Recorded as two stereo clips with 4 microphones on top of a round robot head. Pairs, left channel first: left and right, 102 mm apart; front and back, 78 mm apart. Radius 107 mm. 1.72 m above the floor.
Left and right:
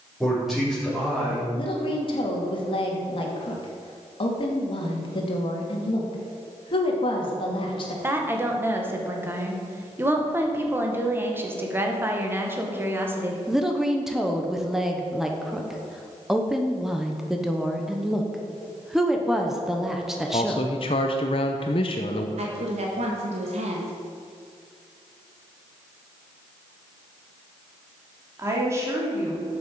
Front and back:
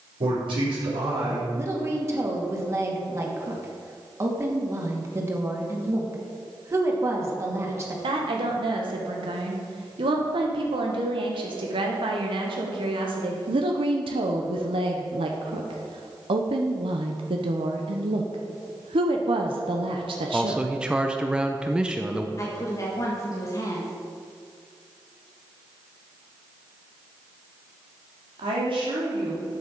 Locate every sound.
0.2 s a man speaking: straight behind, 5 m; by 1.4 s 175° right, 3.5 m
1.5 s a woman speaking: 125° left, 2.5 m
8.0 s a woman speaking: 160° right, 2 m
13.5 s a woman speaking: 175° right, 1.1 m
20.3 s a man speaking: 105° left, 0.8 m
22.4 s a woman speaking: 60° right, 2 m
28.4 s a woman speaking: 155° right, 3.5 m